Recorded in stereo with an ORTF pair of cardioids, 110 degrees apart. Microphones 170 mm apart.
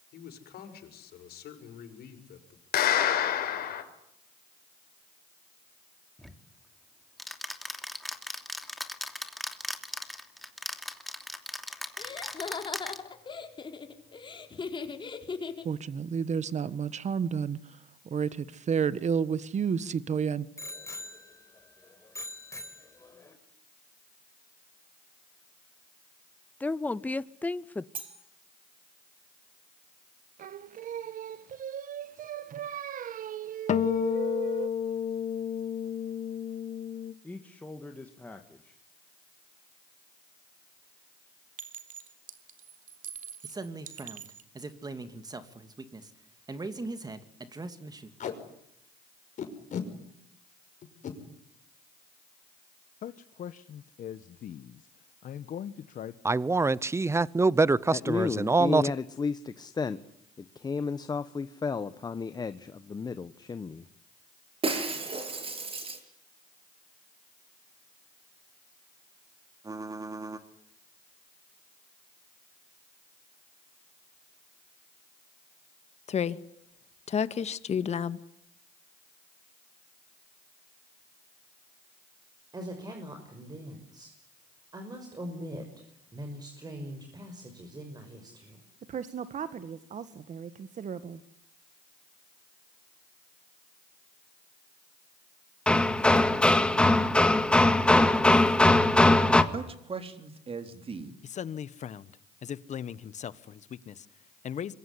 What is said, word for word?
He was conscious of a certain relief at the... Fortunately, there's not much harm done, or it had fared ill with you, citoyen. There won't be a thing for... Each shouldered his package. He suddenly frowned, as if blaming himself for his weakness, and raising his head, addressed Michoud. Such questions as these, I am going to try... I warrant he hath no better customers in all... Being at its least extent, it came and softly fell upon the edge of the middle chimney. Three. Turkish stewed lamb. As I cannot condense, I must omit many strange passages in my history. The personal property is also very considerable. Such questions as these. He suddenly frowned, as if blaming himself for his weakness, and raised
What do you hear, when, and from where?
0.1 s a man speaking: 70° left, 6.5 m
2.7 s a clap: 60° left, 5 m
6.2 s ticking: straight ahead, 3 m
12.0 s laughter: 25° left, 5 m
15.7 s a woman speaking: 45° right, 1.5 m
20.6 s a bicycle bell: 15° left, 5 m
26.6 s a woman speaking: 10° left, 0.7 m
27.9 s cutlery clinking: 35° right, 4 m
30.4 s singing: 55° right, 1.3 m
33.7 s a guitar: 45° left, 1.4 m
37.2 s a man speaking: 10° left, 2.5 m
41.6 s a clink: 55° right, 3 m
43.4 s a man speaking: 25° right, 2.5 m
48.2 s tape being pulled: 45° left, 6 m
53.0 s a man speaking: 50° left, 1.2 m
56.2 s a man speaking: 15° right, 0.6 m
57.9 s a man speaking: 25° left, 1.1 m
64.6 s breaking glass: 35° right, 6.5 m
69.6 s typing on a keyboard: 20° right, 2.5 m
76.1 s a woman speaking: 40° left, 1.8 m
82.5 s a woman speaking: 25° right, 6 m
88.8 s a woman speaking: 45° right, 1.7 m
95.7 s hammering: 5° left, 2 m
99.5 s a man speaking: 35° right, 3.5 m
101.2 s a man speaking: 45° left, 1.3 m